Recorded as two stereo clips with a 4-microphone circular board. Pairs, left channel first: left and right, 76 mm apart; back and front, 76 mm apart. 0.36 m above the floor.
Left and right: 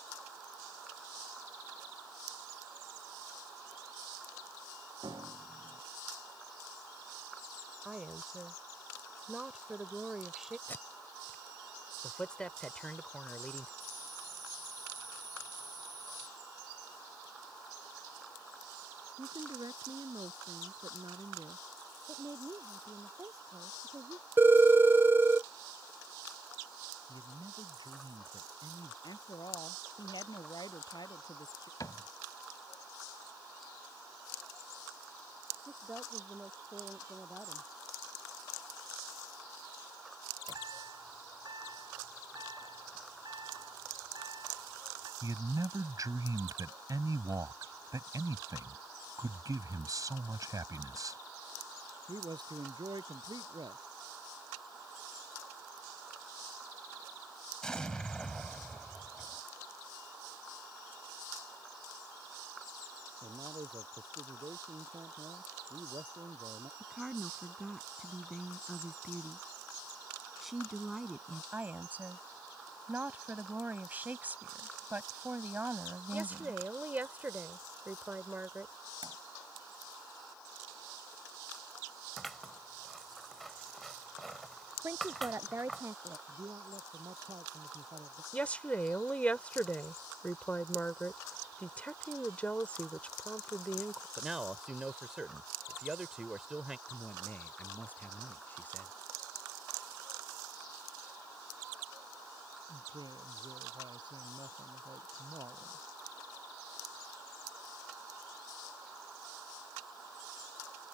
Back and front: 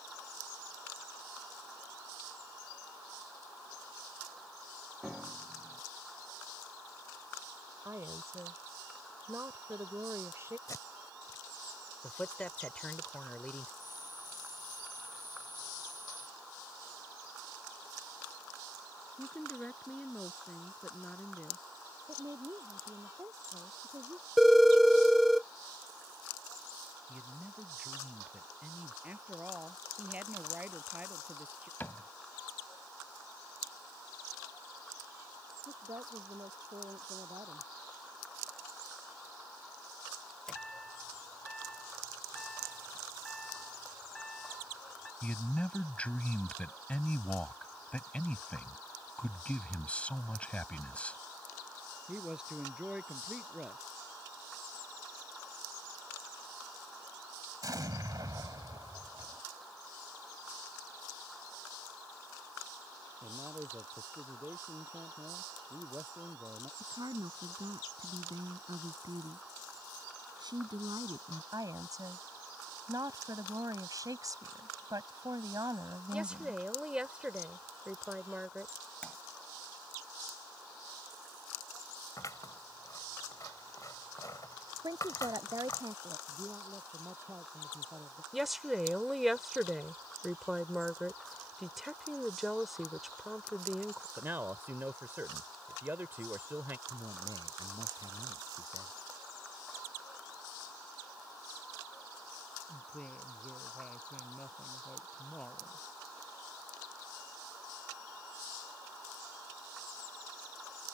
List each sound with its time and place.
5.0 s a piano: 85° right
7.8 s a woman speaking: 10° right
10.7 s tape being pulled: 150° left
12.0 s a man speaking: 140° left
13.8 s a bell: 60° right
19.2 s a woman speaking: 110° right
22.1 s a woman speaking: 50° right
24.4 s a phone ringing: 90° right
27.1 s a man speaking: 80° right
29.0 s a woman speaking: 70° left
31.8 s a cupboard door: 115° left
35.7 s a woman speaking: 15° right
40.5 s a chime: 100° right
45.2 s a man speaking: 110° right
52.1 s a man speaking: 85° right
57.6 s an explosion: 15° left
63.2 s a man speaking: 65° right
66.8 s a woman speaking: straight ahead
71.5 s a woman speaking: 25° right
76.1 s a woman speaking: 60° right
79.0 s cutlery clinking: 105° right
82.2 s scissors: straight behind
84.8 s a man speaking: 35° right
86.3 s a man speaking: 65° right
88.3 s a woman speaking: 80° left
94.2 s a man speaking: 15° right
96.9 s a man speaking: 25° left
102.7 s a woman speaking: 105° right